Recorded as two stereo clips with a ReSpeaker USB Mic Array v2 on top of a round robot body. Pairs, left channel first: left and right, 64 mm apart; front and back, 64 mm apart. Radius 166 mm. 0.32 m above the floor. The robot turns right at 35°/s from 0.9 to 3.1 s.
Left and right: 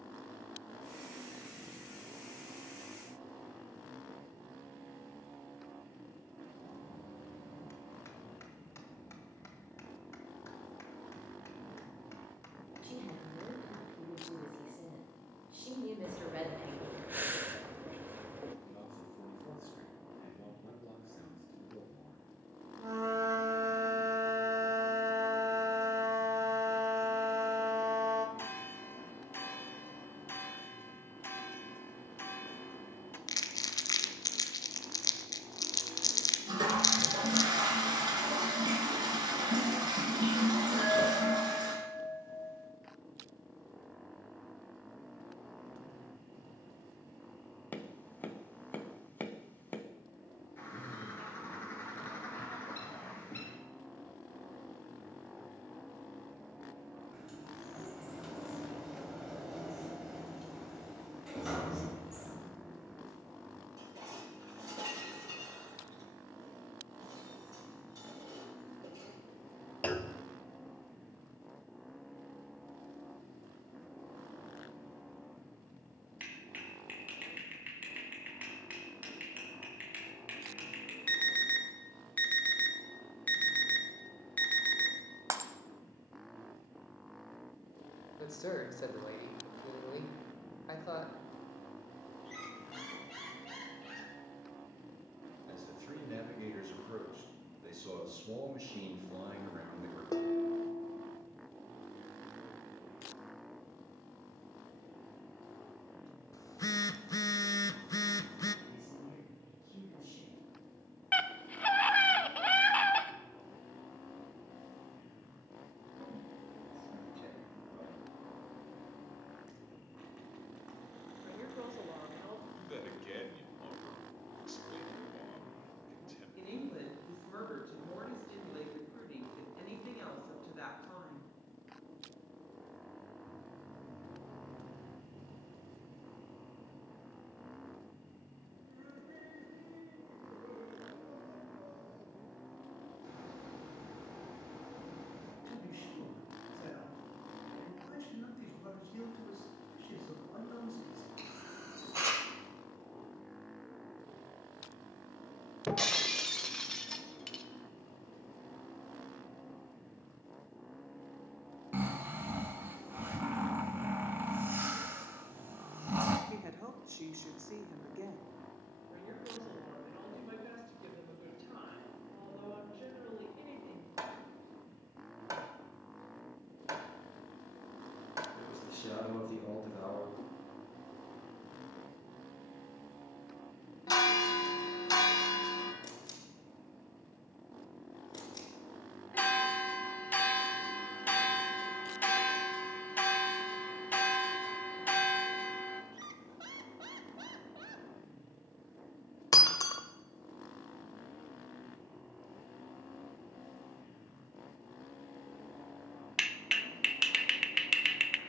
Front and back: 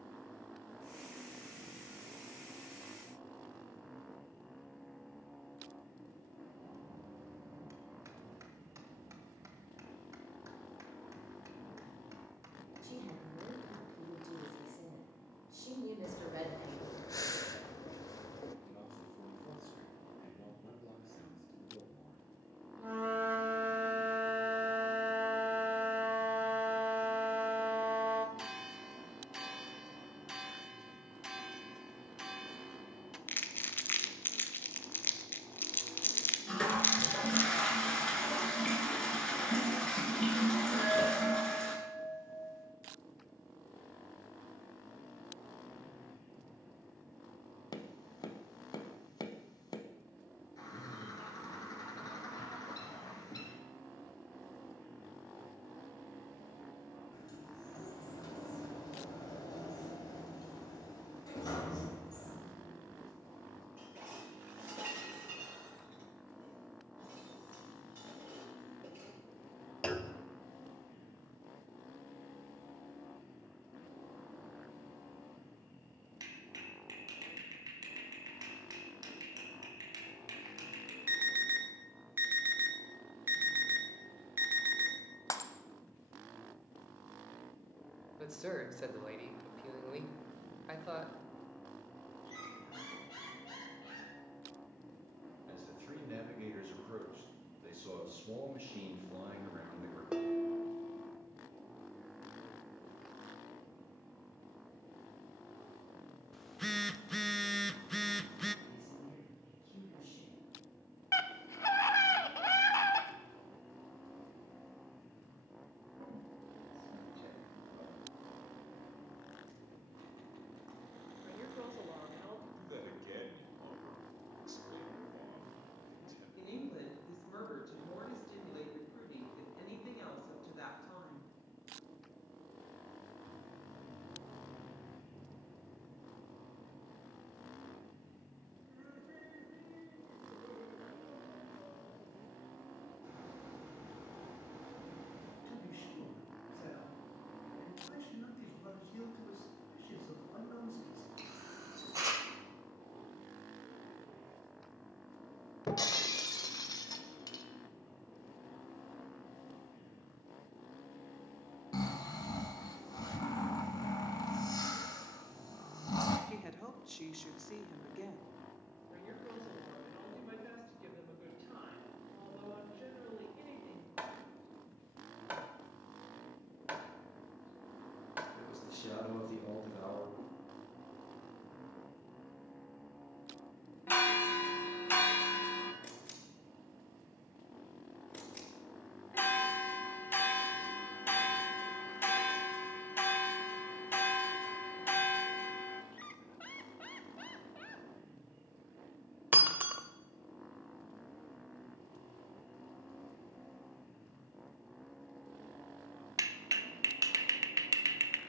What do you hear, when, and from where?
6.6 s a bell: 140° left, 1.7 m
12.8 s a woman speaking: 155° right, 2.5 m
16.0 s breathing: 30° right, 1.0 m
18.6 s a man speaking: 35° left, 5.5 m
22.8 s a flute: 120° right, 2.0 m
28.4 s a bell: 105° left, 1.3 m
33.3 s crumpling: 60° left, 0.8 m
36.5 s a toilet flushing: 80° right, 2.5 m
40.8 s a chime: 30° left, 8 m
47.7 s tapping: 25° left, 0.8 m
50.6 s a bird: 30° left, 2.5 m
57.1 s a sliding door: 10° right, 3 m
63.8 s dishes clattering: 120° right, 6.5 m
69.8 s a clunk: 55° left, 1.5 m
76.2 s a clap: 155° right, 3 m
81.1 s an alarm: 145° left, 2 m
85.3 s breaking glass: 40° right, 0.8 m
88.2 s a man speaking: 100° left, 2 m
92.2 s a squeak: 10° left, 9 m
95.5 s a man speaking: 120° right, 6 m
100.1 s dishes clattering: 105° left, 1.6 m
106.3 s a phone buzzing: 85° left, 0.8 m
108.7 s a man speaking: 40° left, 5.5 m
111.1 s a scream: 30° left, 1.2 m
116.0 s a squeak: 170° right, 6 m
121.2 s a woman speaking: 130° right, 1.7 m
122.6 s a man speaking: 175° left, 2.5 m
126.4 s a woman speaking: 25° left, 5.5 m
133.3 s footsteps: 170° right, 1.3 m; by 138.6 s 30° right, 3.5 m
138.7 s laughter: 110° right, 5 m
143.0 s a hiss: 120° right, 7.5 m
145.4 s a man speaking: 45° left, 8 m
151.2 s a camera shutter: 140° right, 5 m
155.7 s breaking glass: 10° left, 1.3 m
161.7 s snoring: 30° right, 0.9 m
166.3 s a woman speaking: 85° right, 1.8 m
168.9 s a woman speaking: 120° right, 7.5 m
174.0 s hammering: 120° right, 1.9 m
178.3 s a man speaking: 35° left, 4.5 m
180.1 s a cat meowing: 120° left, 0.9 m
183.9 s a bell: 60° left, 1.3 m
185.8 s a camera shutter: 65° left, 3 m
189.1 s a bell: 40° left, 1.8 m
195.9 s a squeak: 70° right, 0.5 m
199.3 s breaking glass: 120° left, 1.2 m
206.2 s a clap: 170° right, 0.9 m